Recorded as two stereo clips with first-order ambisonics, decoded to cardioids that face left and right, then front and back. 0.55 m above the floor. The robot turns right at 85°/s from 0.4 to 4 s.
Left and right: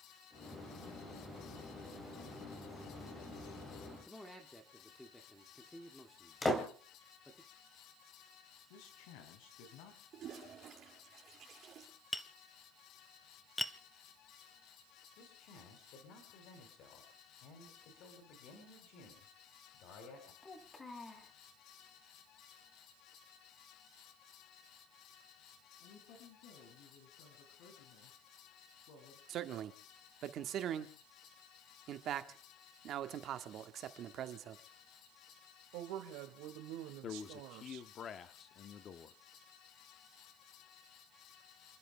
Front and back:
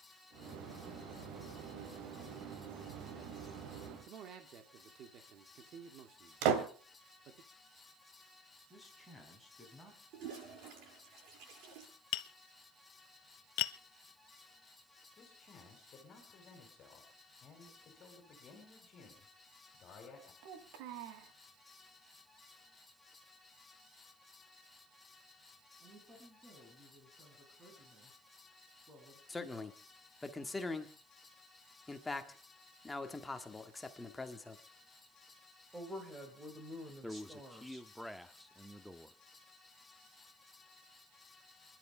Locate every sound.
4.1 s a man speaking: 165° left, 1.4 m
6.4 s a door slam: 165° left, 2 m
8.7 s a man speaking: 95° left, 3.5 m
10.1 s a toilet flushing: 150° right, 8 m
12.1 s tapping: 10° left, 0.7 m
15.2 s a man speaking: 60° left, 3.5 m
20.4 s a child speaking: 165° left, 2 m
25.8 s a woman speaking: 105° left, 5 m
29.3 s a man speaking: 75° right, 1.2 m
35.7 s a woman speaking: 100° right, 2.0 m
37.0 s a man speaking: 90° left, 0.7 m